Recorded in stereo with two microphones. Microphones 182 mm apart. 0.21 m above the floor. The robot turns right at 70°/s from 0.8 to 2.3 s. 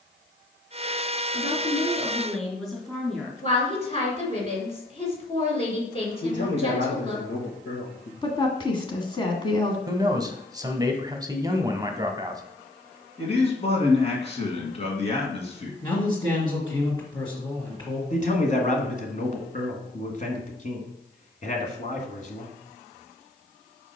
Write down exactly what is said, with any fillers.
The family owned lady was a farmyard. While he tied the ribbons, his poor lady thanked You him tell with me that gentle Rabbit is a look. noble girl. But Baptista said the elder. Who knows? Someday perhaps a young one might drop out. It is but an accident of the atmosphere. Now this damsel came up to Perceval and told. They tell me that Rabbit is a noble earl who offended the king and had to fly for his life.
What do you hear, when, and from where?
1.3 s a woman speaking: 110° left, 2.5 m; by 3.3 s straight behind, 2.5 m
3.4 s a woman speaking: 30° left (ahead or behind), 3 m
6.2 s a man speaking: 70° left (ahead or behind), 4 m
8.2 s a woman speaking: 25° left (ahead or behind), 1.6 m
9.9 s a man speaking: 20° right (ahead or behind), 1.0 m
13.2 s a man speaking: 30° left (ahead or behind), 2 m
15.8 s a man speaking: 25° left (ahead or behind), 2 m
18.1 s a man speaking: 40° left (ahead or behind), 1.7 m